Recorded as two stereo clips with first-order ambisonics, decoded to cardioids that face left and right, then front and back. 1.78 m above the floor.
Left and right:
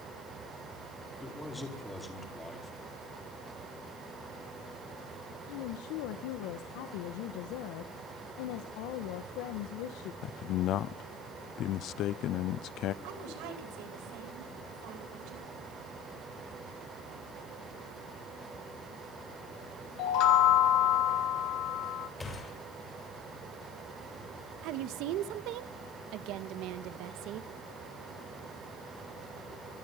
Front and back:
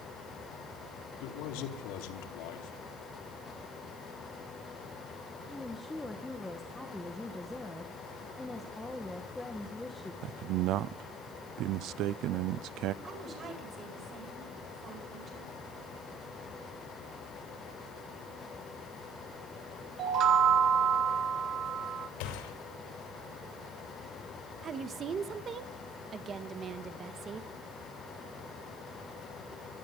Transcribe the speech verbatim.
It was a pleasant life. I am sure he was as happy as you deserve, and as all your friends wish you. I could not be mistaken in its character. I wish I could say the same. Have you seen something? Again demanded Bessie.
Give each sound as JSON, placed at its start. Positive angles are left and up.
{"t": 1.2, "sound": "a man speaking", "azimuth_deg": 5, "distance_m": 5.0}
{"t": 5.5, "sound": "a woman speaking", "azimuth_deg": 85, "distance_m": 1.8}
{"t": 10.2, "sound": "a man speaking", "azimuth_deg": 140, "distance_m": 0.7}
{"t": 13.0, "sound": "a woman speaking", "azimuth_deg": -115, "distance_m": 10.0}
{"t": 20.0, "sound": "a chime", "azimuth_deg": 130, "distance_m": 2.0}
{"t": 22.2, "sound": "a gunshot", "azimuth_deg": 15, "distance_m": 7.0}
{"t": 24.6, "sound": "a woman speaking", "azimuth_deg": -120, "distance_m": 1.6}